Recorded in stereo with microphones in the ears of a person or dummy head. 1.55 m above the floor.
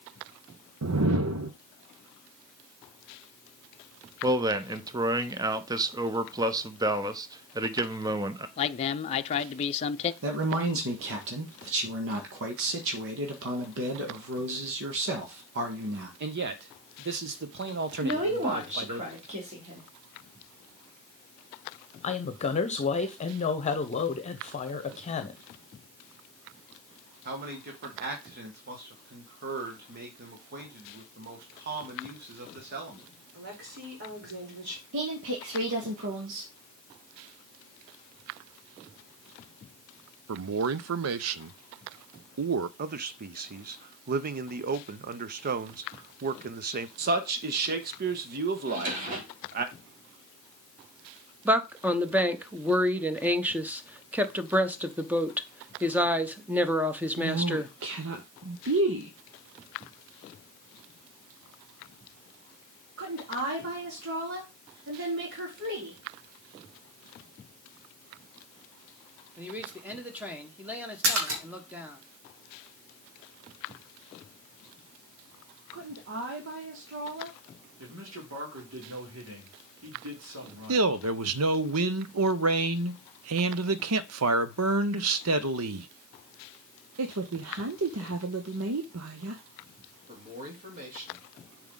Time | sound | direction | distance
0.8 | a whoosh | 80° right | 0.8 m
4.2 | a man speaking | 20° right (ahead or behind) | 0.8 m
8.6 | a man speaking | 40° left (ahead or behind) | 0.6 m
10.2 | a man speaking | 70° right (ahead or behind) | 1.6 m
16.2 | a man speaking | 60° right (ahead or behind) | 1.0 m
18.0 | a woman speaking | 40° right (ahead or behind) | 3 m
22.0 | a woman speaking | 35° left (ahead or behind) | 0.8 m
27.2 | a man speaking | 55° right (ahead or behind) | 1.5 m
33.3 | a woman speaking | 60° right (ahead or behind) | 4 m
34.9 | a woman speaking | 70° right (ahead or behind) | 1.6 m
40.3 | a man speaking | 75° right (ahead or behind) | 0.5 m
42.8 | a man speaking | 50° right (ahead or behind) | 0.5 m
47.0 | a man speaking | 50° right (ahead or behind) | 1.0 m
48.6 | a drawer | 40° right (ahead or behind) | 2.5 m
51.5 | a woman speaking | 5° right (ahead or behind) | 0.9 m
57.2 | a woman speaking | 65° right (ahead or behind) | 0.9 m
63.0 | a woman speaking | 65° right (ahead or behind) | 3.5 m
69.4 | a man speaking | 5° right (ahead or behind) | 1.3 m
71.0 | a splash | 70° right (ahead or behind) | 2.5 m
75.7 | a woman speaking | 65° right (ahead or behind) | 1.0 m
77.8 | a man speaking | 80° right | 3 m
80.7 | a man speaking | 80° right | 0.7 m
87.0 | a woman speaking | 75° right (ahead or behind) | 0.8 m
90.1 | a man speaking | 45° right (ahead or behind) | 3 m